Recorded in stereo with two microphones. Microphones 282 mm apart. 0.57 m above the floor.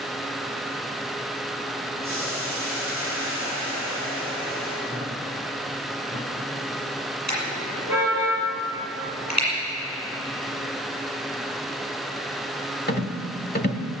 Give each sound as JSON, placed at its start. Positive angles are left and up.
{"t": 2.0, "sound": "boiling", "side_deg": 50, "distance_m": 7.0}
{"t": 4.9, "sound": "a crack", "side_deg": -45, "distance_m": 3.0}
{"t": 7.3, "sound": "a car horn", "side_deg": 70, "distance_m": 6.0}
{"t": 12.9, "sound": "a rattle", "side_deg": 35, "distance_m": 1.3}